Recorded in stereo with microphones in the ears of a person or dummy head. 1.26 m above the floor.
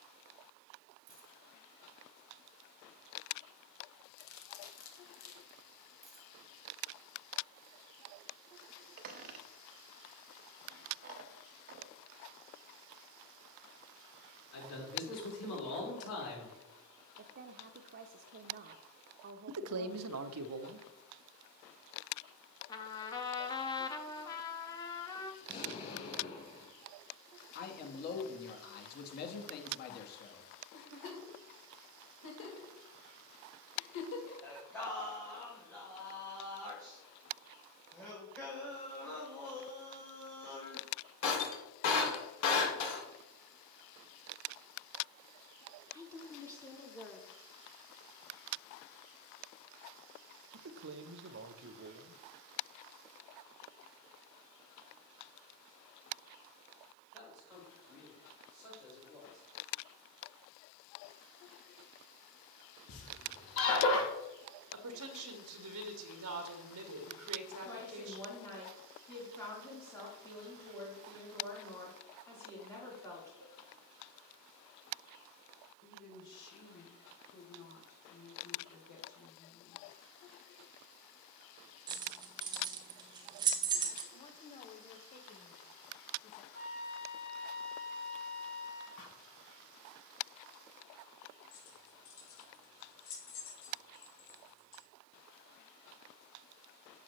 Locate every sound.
1.1 s a dropped coin: 45° right (ahead or behind), 2 m
4.0 s a crack: 85° left, 1.5 m
6.0 s a dropped coin: 5° left (ahead or behind), 1.1 m
9.0 s a squeak: 50° right (ahead or behind), 0.8 m
14.5 s a man speaking: 80° left, 5 m
17.2 s a woman speaking: 55° right (ahead or behind), 0.6 m
19.5 s a man speaking: 80° right, 0.7 m
22.7 s a trumpet: 15° left (ahead or behind), 0.8 m
25.4 s an explosion: 35° left (ahead or behind), 4 m
27.6 s a man speaking: 50° left (ahead or behind), 1.5 m
30.7 s a giggle: 70° left (ahead or behind), 2.5 m
34.4 s singing: 15° left (ahead or behind), 3 m
41.2 s breaking glass: 70° left (ahead or behind), 2.5 m
45.9 s a woman speaking: 10° left (ahead or behind), 0.9 m
50.5 s a man speaking: 65° right (ahead or behind), 0.8 m
57.1 s a man speaking: 5° left (ahead or behind), 4.5 m
62.9 s a squeak: 65° left (ahead or behind), 4.5 m
64.7 s a woman speaking: 60° right (ahead or behind), 1.6 m
67.7 s a woman speaking: 20° left (ahead or behind), 4 m
73.4 s a cowbell: 65° left (ahead or behind), 1.7 m
75.8 s a woman speaking: 85° left, 3 m
81.9 s keys jangling: 15° right (ahead or behind), 0.5 m
84.1 s a woman speaking: 35° left (ahead or behind), 1.4 m
86.5 s a flute: 50° right (ahead or behind), 4 m
89.0 s a thud: 60° left (ahead or behind), 4 m
91.5 s keys jangling: 75° left (ahead or behind), 4 m